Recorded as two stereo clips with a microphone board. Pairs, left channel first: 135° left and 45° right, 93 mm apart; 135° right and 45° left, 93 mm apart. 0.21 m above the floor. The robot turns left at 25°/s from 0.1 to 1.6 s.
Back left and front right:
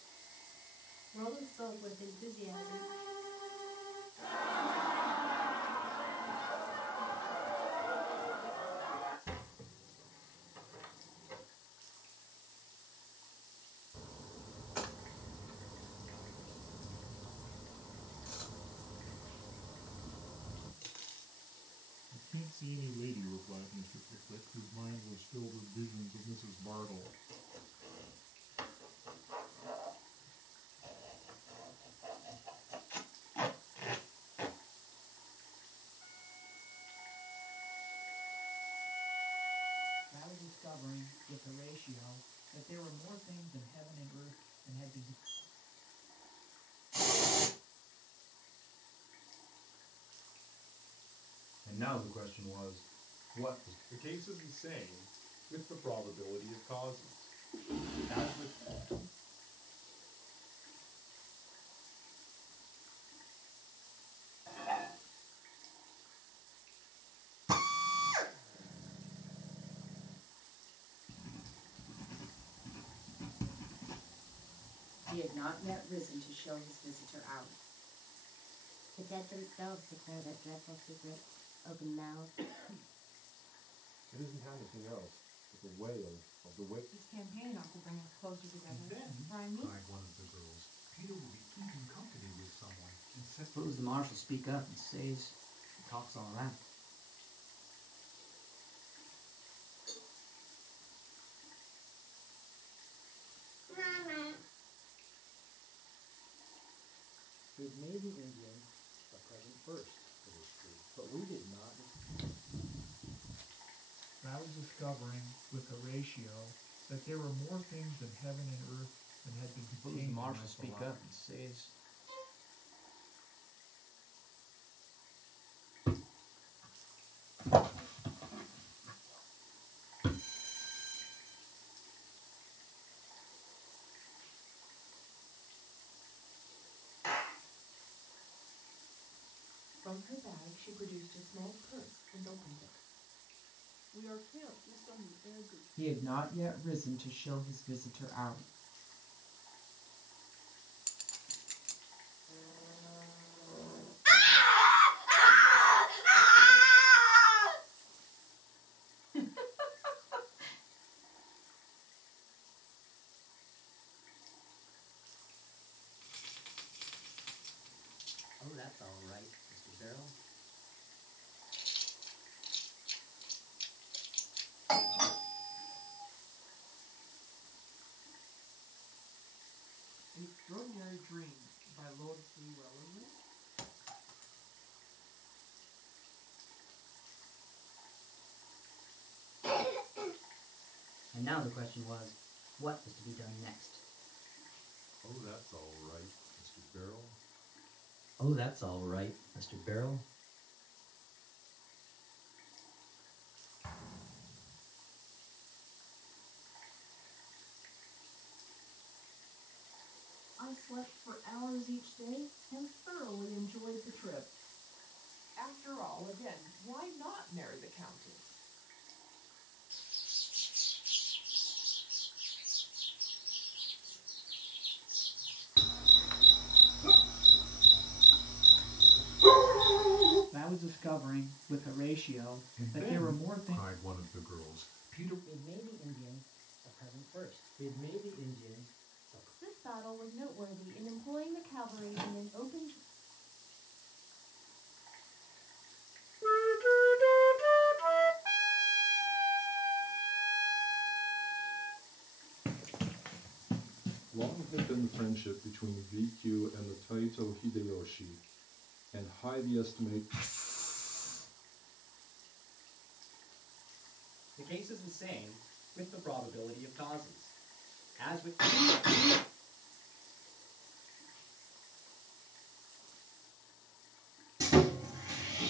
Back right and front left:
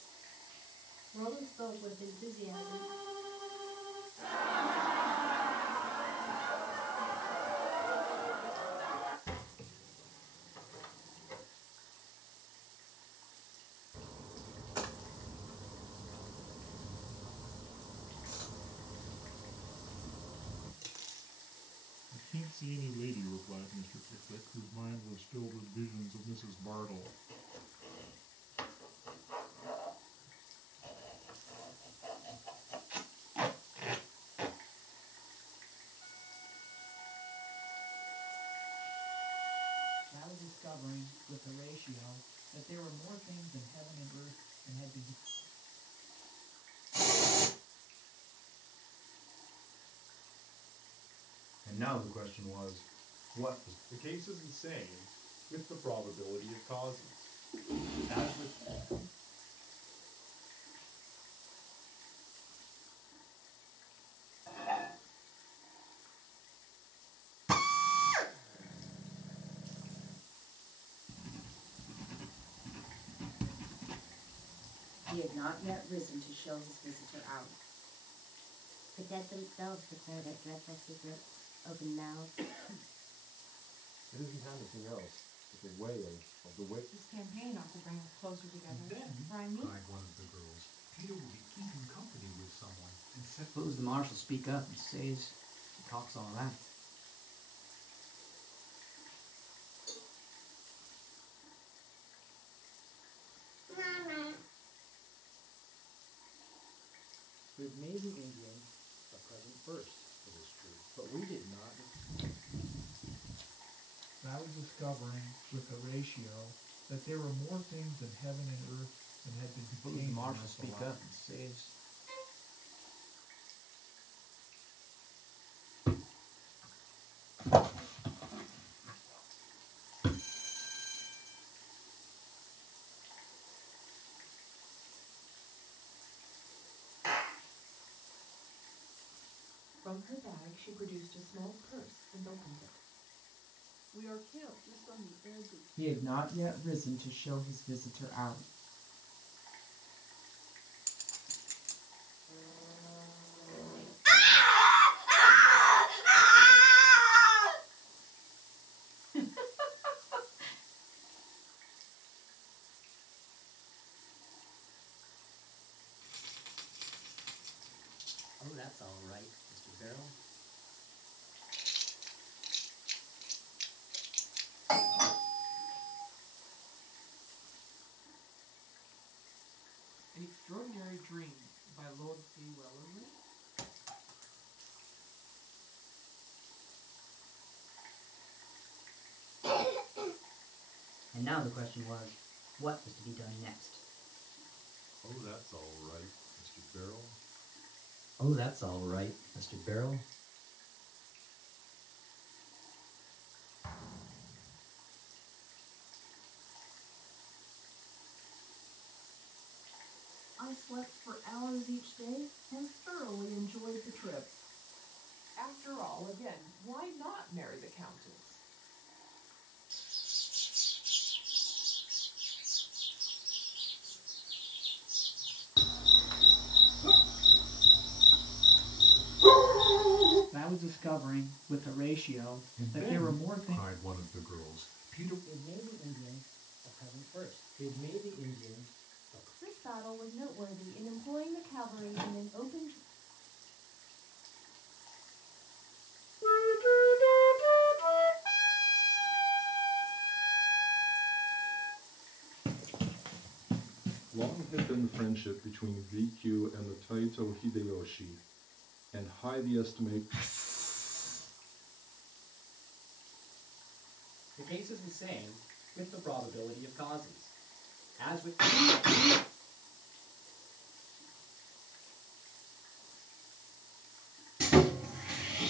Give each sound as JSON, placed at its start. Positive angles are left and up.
{"t": 1.1, "sound": "a woman speaking", "azimuth_deg": 50, "distance_m": 2.5}
{"t": 2.5, "sound": "a violin", "azimuth_deg": 90, "distance_m": 2.0}
{"t": 4.2, "sound": "laughter", "azimuth_deg": 125, "distance_m": 1.6}
{"t": 9.3, "sound": "a sliding door", "azimuth_deg": -95, "distance_m": 0.5}
{"t": 13.9, "sound": "a splash", "azimuth_deg": 35, "distance_m": 2.0}
{"t": 20.8, "sound": "cutlery clinking", "azimuth_deg": 75, "distance_m": 0.7}
{"t": 22.1, "sound": "a man speaking", "azimuth_deg": -60, "distance_m": 1.1}
{"t": 27.1, "sound": "chopping", "azimuth_deg": -85, "distance_m": 0.6}
{"t": 32.9, "sound": "tape being pulled", "azimuth_deg": 100, "distance_m": 0.8}
{"t": 36.0, "sound": "a flute", "azimuth_deg": 60, "distance_m": 1.4}
{"t": 40.1, "sound": "a man speaking", "azimuth_deg": 80, "distance_m": 1.1}
{"t": 45.2, "sound": "a sliding door", "azimuth_deg": 35, "distance_m": 1.9}
{"t": 46.9, "sound": "a hiss", "azimuth_deg": 45, "distance_m": 1.6}
{"t": 51.6, "sound": "a man speaking", "azimuth_deg": 150, "distance_m": 1.6}
{"t": 53.9, "sound": "a man speaking", "azimuth_deg": 90, "distance_m": 1.0}
{"t": 57.5, "sound": "a drawer", "azimuth_deg": 40, "distance_m": 1.7}
{"t": 64.5, "sound": "dishes clattering", "azimuth_deg": -165, "distance_m": 0.7}
{"t": 67.5, "sound": "a drill", "azimuth_deg": -40, "distance_m": 1.0}
{"t": 71.1, "sound": "writing", "azimuth_deg": 115, "distance_m": 0.7}
{"t": 75.1, "sound": "a woman speaking", "azimuth_deg": 45, "distance_m": 2.0}
{"t": 79.0, "sound": "a woman speaking", "azimuth_deg": -5, "distance_m": 1.0}
{"t": 82.4, "sound": "a cough", "azimuth_deg": -20, "distance_m": 1.2}
{"t": 84.1, "sound": "a man speaking", "azimuth_deg": -50, "distance_m": 1.2}
{"t": 86.9, "sound": "a woman speaking", "azimuth_deg": 120, "distance_m": 1.0}
{"t": 88.7, "sound": "a man speaking", "azimuth_deg": 5, "distance_m": 1.9}
{"t": 93.5, "sound": "a man speaking", "azimuth_deg": -5, "distance_m": 1.1}
{"t": 99.9, "sound": "a cowbell", "azimuth_deg": 45, "distance_m": 1.9}
{"t": 103.7, "sound": "a child speaking", "azimuth_deg": 80, "distance_m": 1.1}
{"t": 107.6, "sound": "a man speaking", "azimuth_deg": -25, "distance_m": 1.6}
{"t": 111.9, "sound": "chewing", "azimuth_deg": 25, "distance_m": 0.7}
{"t": 114.2, "sound": "a man speaking", "azimuth_deg": 65, "distance_m": 1.7}
{"t": 119.8, "sound": "a man speaking", "azimuth_deg": -115, "distance_m": 1.0}
{"t": 122.1, "sound": "a violin", "azimuth_deg": -50, "distance_m": 0.7}
{"t": 125.9, "sound": "a thud", "azimuth_deg": -5, "distance_m": 1.4}
{"t": 130.1, "sound": "a bell", "azimuth_deg": 5, "distance_m": 2.0}
{"t": 137.0, "sound": "a clap", "azimuth_deg": 85, "distance_m": 1.6}
{"t": 139.8, "sound": "a woman speaking", "azimuth_deg": 10, "distance_m": 1.8}
{"t": 143.9, "sound": "a woman speaking", "azimuth_deg": -25, "distance_m": 1.9}
{"t": 145.8, "sound": "a woman speaking", "azimuth_deg": -175, "distance_m": 1.6}
{"t": 150.9, "sound": "a clink", "azimuth_deg": 25, "distance_m": 0.6}
{"t": 152.3, "sound": "a squeak", "azimuth_deg": 180, "distance_m": 0.6}
{"t": 154.1, "sound": "a scream", "azimuth_deg": 145, "distance_m": 1.5}
{"t": 159.1, "sound": "a giggle", "azimuth_deg": 175, "distance_m": 1.0}
{"t": 166.0, "sound": "keys jangling", "azimuth_deg": 55, "distance_m": 1.4}
{"t": 168.4, "sound": "a man speaking", "azimuth_deg": 140, "distance_m": 1.3}
{"t": 171.5, "sound": "chewing", "azimuth_deg": 130, "distance_m": 1.0}
{"t": 174.7, "sound": "a doorbell", "azimuth_deg": 40, "distance_m": 1.7}
{"t": 180.1, "sound": "a woman speaking", "azimuth_deg": -35, "distance_m": 1.6}
{"t": 183.6, "sound": "a clink", "azimuth_deg": 70, "distance_m": 1.0}
{"t": 189.4, "sound": "a cough", "azimuth_deg": 35, "distance_m": 1.6}
{"t": 191.1, "sound": "a man speaking", "azimuth_deg": 150, "distance_m": 1.6}
{"t": 195.0, "sound": "a man speaking", "azimuth_deg": -20, "distance_m": 1.8}
{"t": 198.2, "sound": "a man speaking", "azimuth_deg": 65, "distance_m": 1.7}
{"t": 203.6, "sound": "an explosion", "azimuth_deg": -170, "distance_m": 0.7}
{"t": 210.4, "sound": "a woman speaking", "azimuth_deg": 120, "distance_m": 2.0}
{"t": 215.4, "sound": "a woman speaking", "azimuth_deg": 25, "distance_m": 1.5}
{"t": 219.7, "sound": "a bird", "azimuth_deg": 25, "distance_m": 0.8}
{"t": 225.6, "sound": "a dog barking", "azimuth_deg": -165, "distance_m": 0.9}
{"t": 230.3, "sound": "a man speaking", "azimuth_deg": 10, "distance_m": 1.5}
{"t": 232.6, "sound": "a man speaking", "azimuth_deg": 170, "distance_m": 1.5}
{"t": 235.2, "sound": "a man speaking", "azimuth_deg": 75, "distance_m": 1.1}
{"t": 237.6, "sound": "a man speaking", "azimuth_deg": 5, "distance_m": 2.0}
{"t": 239.4, "sound": "a woman speaking", "azimuth_deg": 45, "distance_m": 1.0}
{"t": 241.8, "sound": "a microwave", "azimuth_deg": 20, "distance_m": 0.9}
{"t": 246.2, "sound": "a flute", "azimuth_deg": -145, "distance_m": 0.5}
{"t": 248.2, "sound": "a trumpet", "azimuth_deg": -95, "distance_m": 0.6}
{"t": 252.4, "sound": "running footsteps", "azimuth_deg": 20, "distance_m": 0.5}
{"t": 254.1, "sound": "a man speaking", "azimuth_deg": 120, "distance_m": 1.8}
{"t": 260.1, "sound": "a hiss", "azimuth_deg": 40, "distance_m": 2.5}
{"t": 264.4, "sound": "a man speaking", "azimuth_deg": 40, "distance_m": 2.5}
{"t": 268.4, "sound": "a drill", "azimuth_deg": 135, "distance_m": 2.0}
{"t": 274.4, "sound": "sawing", "azimuth_deg": -25, "distance_m": 1.9}